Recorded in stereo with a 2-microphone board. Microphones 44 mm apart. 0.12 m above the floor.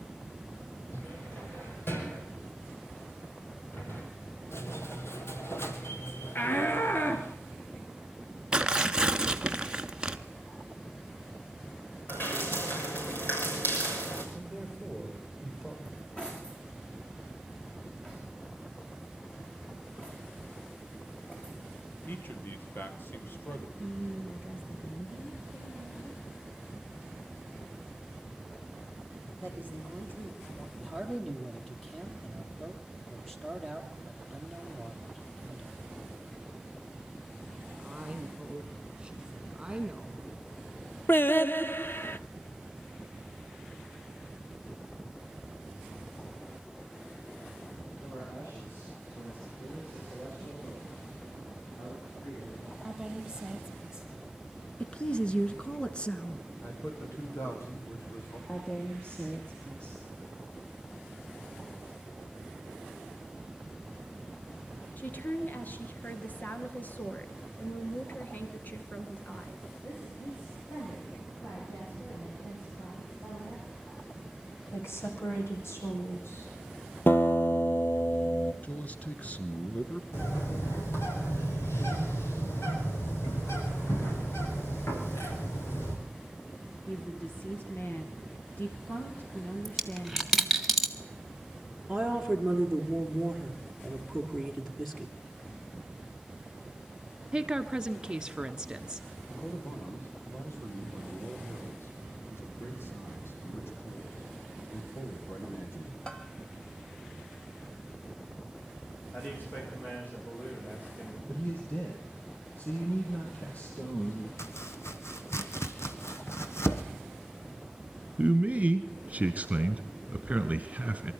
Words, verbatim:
Each of these facts seems further. That is non-true. We hardly knew whether to camp in our boat or start out on unknown waters. I know, she said, I know. It pleases you to call it so. I put the two thousand, which was I dare you say it's this. She turned as she heard the sound of his sword and removed her handkerchief from his eye. This is splendid, cried Jasper in intense silence. Like separated souls. So let's take some liver. He's a deceased man, defunct and understanding. I offered Mother the warm water and appropriated the biscuit. Take our present case, for instance. Hold on. Letters were used by the Royal Herald with a great size, rich color, and full of bright magic. How do you expect to manage a balloon after him? But he is dead, so you need not cast stone. To me, she exclaimed, apparently half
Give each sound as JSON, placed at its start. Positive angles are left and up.
{"t": 0.9, "sound": "a cupboard door", "side_deg": 55, "distance_m": 4.5}
{"t": 4.5, "sound": "a squeak", "side_deg": 70, "distance_m": 2.0}
{"t": 6.3, "sound": "a shout", "side_deg": 50, "distance_m": 1.8}
{"t": 8.5, "sound": "tearing paper", "side_deg": -15, "distance_m": 0.9}
{"t": 12.1, "sound": "dripping", "side_deg": 55, "distance_m": 6.5}
{"t": 14.3, "sound": "a man speaking", "side_deg": 15, "distance_m": 8.0}
{"t": 15.8, "sound": "cutlery clinking", "side_deg": 20, "distance_m": 6.0}
{"t": 22.1, "sound": "a man speaking", "side_deg": 50, "distance_m": 2.5}
{"t": 23.8, "sound": "a woman speaking", "side_deg": 50, "distance_m": 4.5}
{"t": 29.4, "sound": "a woman speaking", "side_deg": 50, "distance_m": 5.5}
{"t": 30.8, "sound": "a man speaking", "side_deg": 5, "distance_m": 3.0}
{"t": 37.8, "sound": "a woman speaking", "side_deg": -15, "distance_m": 3.5}
{"t": 41.1, "sound": "singing", "side_deg": 55, "distance_m": 0.5}
{"t": 48.0, "sound": "a man speaking", "side_deg": 60, "distance_m": 9.0}
{"t": 52.8, "sound": "a woman speaking", "side_deg": -10, "distance_m": 3.5}
{"t": 54.8, "sound": "a woman speaking", "side_deg": 25, "distance_m": 1.2}
{"t": 56.6, "sound": "a man speaking", "side_deg": 75, "distance_m": 7.0}
{"t": 58.5, "sound": "a woman speaking", "side_deg": 20, "distance_m": 2.5}
{"t": 65.0, "sound": "a woman speaking", "side_deg": 40, "distance_m": 2.5}
{"t": 69.8, "sound": "a woman speaking", "side_deg": 60, "distance_m": 9.0}
{"t": 74.7, "sound": "a woman speaking", "side_deg": 70, "distance_m": 6.0}
{"t": 77.1, "sound": "a guitar", "side_deg": 50, "distance_m": 1.4}
{"t": 78.6, "sound": "a man speaking", "side_deg": 35, "distance_m": 1.3}
{"t": 80.1, "sound": "a bird", "side_deg": 75, "distance_m": 7.5}
{"t": 86.9, "sound": "a woman speaking", "side_deg": 40, "distance_m": 3.0}
{"t": 89.7, "sound": "a dropped coin", "side_deg": 0, "distance_m": 1.5}
{"t": 91.9, "sound": "a woman speaking", "side_deg": 5, "distance_m": 2.5}
{"t": 97.3, "sound": "a woman speaking", "side_deg": -15, "distance_m": 1.3}
{"t": 99.3, "sound": "a man speaking", "side_deg": 60, "distance_m": 5.0}
{"t": 106.1, "sound": "a bell", "side_deg": 15, "distance_m": 2.0}
{"t": 109.1, "sound": "a man speaking", "side_deg": 40, "distance_m": 9.0}
{"t": 111.3, "sound": "a man speaking", "side_deg": 40, "distance_m": 3.0}
{"t": 114.4, "sound": "chopping", "side_deg": 80, "distance_m": 1.5}
{"t": 118.2, "sound": "a man speaking", "side_deg": -30, "distance_m": 1.7}